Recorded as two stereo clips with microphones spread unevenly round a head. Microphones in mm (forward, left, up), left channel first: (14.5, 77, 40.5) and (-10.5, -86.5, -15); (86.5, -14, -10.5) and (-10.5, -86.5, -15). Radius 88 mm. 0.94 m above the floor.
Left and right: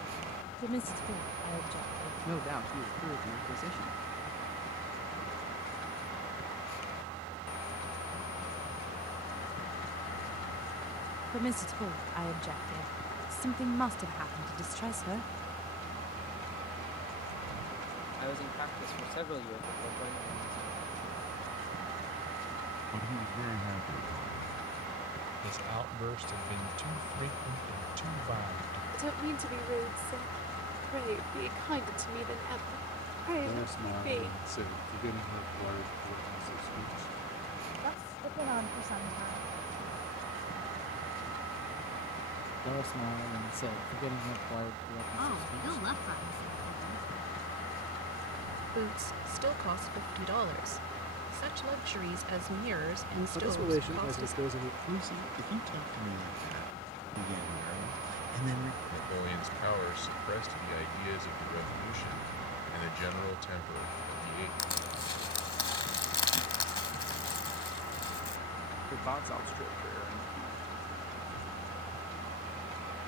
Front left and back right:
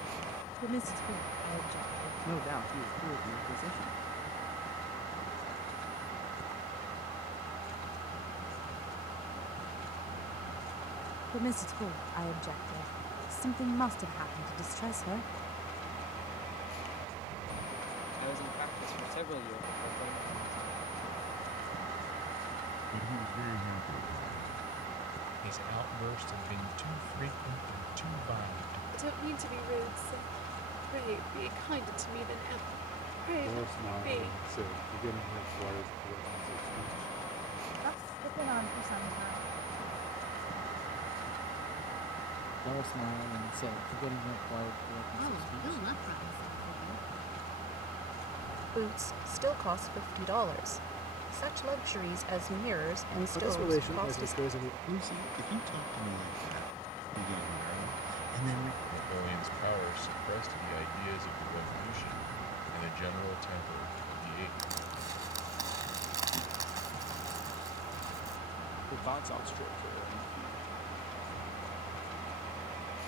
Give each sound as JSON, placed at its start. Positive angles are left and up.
{"t": 0.6, "sound": "a woman speaking", "azimuth_deg": 15}
{"t": 2.2, "sound": "a man speaking", "azimuth_deg": -30}
{"t": 11.3, "sound": "a woman speaking", "azimuth_deg": -25}
{"t": 18.2, "sound": "a man speaking", "azimuth_deg": 10}
{"t": 22.9, "sound": "a man speaking", "azimuth_deg": -175}
{"t": 25.4, "sound": "a man speaking", "azimuth_deg": -155}
{"t": 28.9, "sound": "a woman speaking", "azimuth_deg": -175}
{"t": 33.4, "sound": "a man speaking", "azimuth_deg": 120}
{"t": 37.8, "sound": "a woman speaking", "azimuth_deg": -145}
{"t": 42.6, "sound": "a man speaking", "azimuth_deg": 15}
{"t": 45.2, "sound": "a woman speaking", "azimuth_deg": 65}
{"t": 48.8, "sound": "a woman speaking", "azimuth_deg": -80}
{"t": 53.4, "sound": "a man speaking", "azimuth_deg": -25}
{"t": 54.9, "sound": "a man speaking", "azimuth_deg": -140}
{"t": 58.8, "sound": "a man speaking", "azimuth_deg": 55}
{"t": 64.6, "sound": "crushing", "azimuth_deg": 145}
{"t": 68.9, "sound": "a man speaking", "azimuth_deg": -5}